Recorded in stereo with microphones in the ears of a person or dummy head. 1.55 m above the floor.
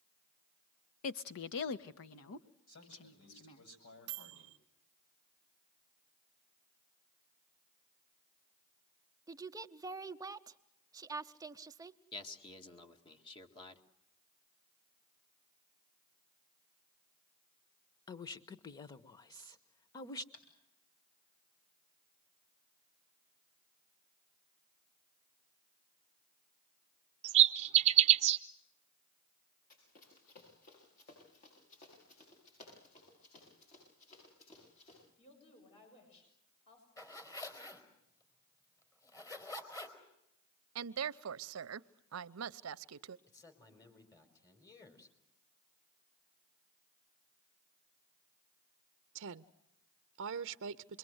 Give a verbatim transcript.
It's to be a daily paper, you know, continued Mister Mayor. Did you get very wet? She asked anxiously. Yes, he is in love with me, she replied. I wish it could be otherwise. I wish... And therefore, sir, I must ask you to... It set my memory back ten years. Ten. Irish baked potato.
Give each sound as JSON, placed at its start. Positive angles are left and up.
{"t": 1.0, "sound": "a woman speaking", "side_deg": 45, "distance_m": 0.8}
{"t": 2.7, "sound": "a man speaking", "side_deg": 85, "distance_m": 8.0}
{"t": 4.1, "sound": "a microwave", "side_deg": -65, "distance_m": 0.6}
{"t": 9.3, "sound": "a woman speaking", "side_deg": -15, "distance_m": 0.6}
{"t": 12.1, "sound": "a man speaking", "side_deg": 25, "distance_m": 1.9}
{"t": 18.1, "sound": "a woman speaking", "side_deg": 25, "distance_m": 1.0}
{"t": 20.3, "sound": "tapping", "side_deg": 80, "distance_m": 6.5}
{"t": 27.2, "sound": "a bird", "side_deg": -40, "distance_m": 0.6}
{"t": 29.7, "sound": "running footsteps", "side_deg": 50, "distance_m": 9.5}
{"t": 35.1, "sound": "a woman speaking", "side_deg": 35, "distance_m": 7.0}
{"t": 37.0, "sound": "a zipper", "side_deg": 15, "distance_m": 4.5}
{"t": 40.8, "sound": "a woman speaking", "side_deg": -75, "distance_m": 0.7}
{"t": 43.3, "sound": "a man speaking", "side_deg": 15, "distance_m": 4.5}
{"t": 49.1, "sound": "a woman speaking", "side_deg": -65, "distance_m": 0.6}